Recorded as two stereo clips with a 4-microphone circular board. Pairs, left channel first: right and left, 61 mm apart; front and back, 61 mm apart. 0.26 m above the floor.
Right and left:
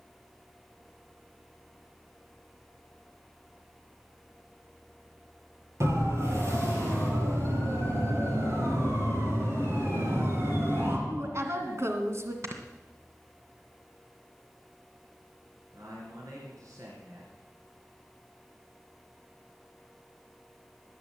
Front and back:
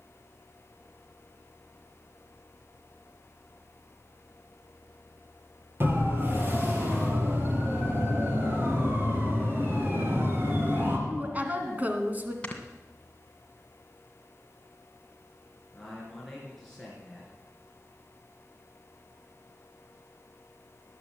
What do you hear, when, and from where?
5.8 s a siren: 130° left, 6 m; by 11.0 s 135° left, 3 m
11.1 s a woman speaking: 120° left, 2 m
12.4 s snoring: 65° left, 1.7 m
15.7 s a man speaking: 85° left, 4 m